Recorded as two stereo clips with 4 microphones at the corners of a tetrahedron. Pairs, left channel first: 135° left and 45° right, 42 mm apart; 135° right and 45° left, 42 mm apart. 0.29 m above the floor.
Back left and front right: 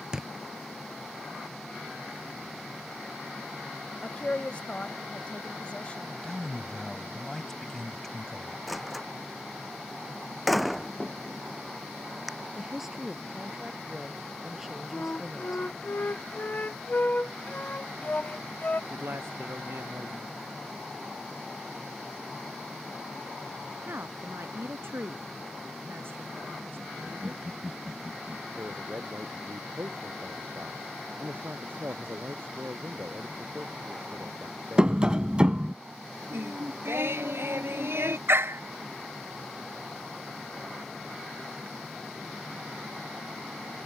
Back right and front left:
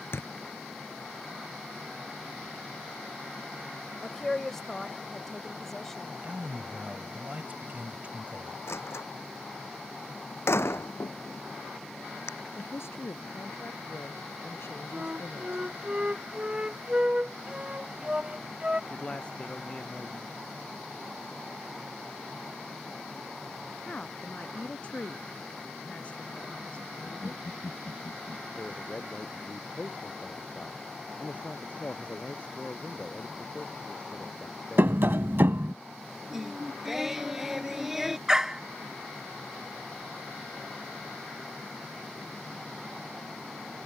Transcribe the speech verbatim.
A curious thought had taken possession. Down in the valley, the lights began to twinkle. The history of contract work and changes in it. It lasted only a moment. How can I eat a tree? Master Holmes. There was a red, white, and blue poster in front of the shop, and the shop itself has a light square window right at the first of this little shop there. You ain't living it.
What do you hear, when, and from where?
0.1 s a thud: 115° right
4.0 s a woman speaking: 155° left
6.2 s a man speaking: 60° left
8.7 s a door slam: 135° right
12.6 s a woman speaking: 125° right
14.9 s a flute: 100° left
18.9 s a man speaking: 70° right
23.9 s a woman speaking: 75° right
27.1 s laughter: 120° right
28.6 s a man speaking: 80° right
34.8 s tapping: 20° left
36.3 s singing: 35° right
38.3 s a dog barking: 30° right